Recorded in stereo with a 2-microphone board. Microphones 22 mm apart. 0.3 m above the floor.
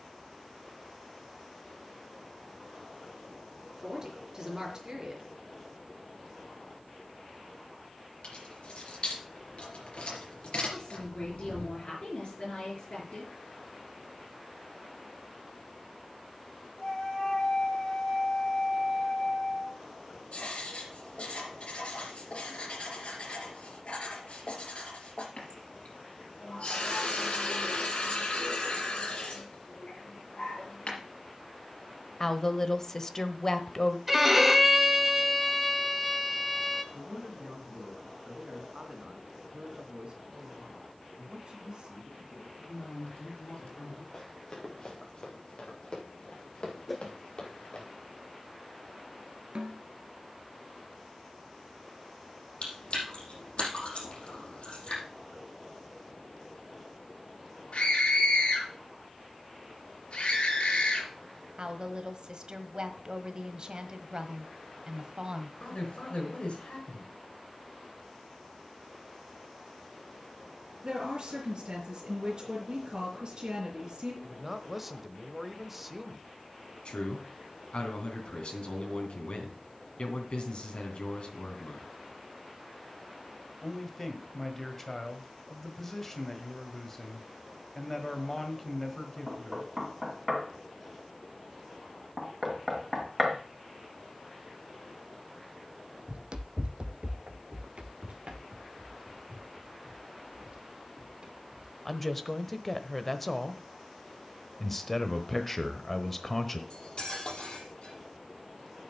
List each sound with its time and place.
3.7 s a woman speaking: 35° right (ahead or behind), 4.5 m
8.2 s keys jangling: 60° left (ahead or behind), 4.5 m
10.7 s a woman speaking: 50° left (ahead or behind), 5.5 m
16.8 s a flute: 45° left (ahead or behind), 2.5 m
20.3 s writing: 75° left (ahead or behind), 4 m
25.4 s a running tap: 80° left, 4.5 m
32.2 s a woman speaking: 25° left (ahead or behind), 1.0 m
34.1 s a violin: 15° right (ahead or behind), 1.0 m
36.9 s a man speaking: 60° right (ahead or behind), 3 m
42.6 s a woman speaking: 75° left (ahead or behind), 5.5 m
44.1 s running footsteps: 30° left (ahead or behind), 4.5 m; by 47.9 s 60° left (ahead or behind), 5 m
46.9 s a whoosh: centre (ahead or behind), 1.2 m
49.5 s a snare drum: 65° right (ahead or behind), 1.6 m
52.6 s chewing: 60° left (ahead or behind), 5 m
57.7 s a scream: 65° left (ahead or behind), 5 m
61.6 s a woman speaking: 45° right (ahead or behind), 1.3 m
65.6 s a man speaking: 70° left (ahead or behind), 5 m
70.8 s a woman speaking: 45° right (ahead or behind), 4 m
74.2 s a man speaking: 10° right (ahead or behind), 1.0 m
76.8 s a man speaking: 65° left (ahead or behind), 2.5 m
83.6 s a man speaking: 20° left (ahead or behind), 1.8 m
89.3 s knocking: centre (ahead or behind), 2 m
96.1 s running footsteps: 50° right (ahead or behind), 0.7 m
101.8 s a woman speaking: 10° left (ahead or behind), 0.9 m
104.6 s a man speaking: 15° left (ahead or behind), 0.9 m
106.7 s cutlery clinking: 50° left (ahead or behind), 5 m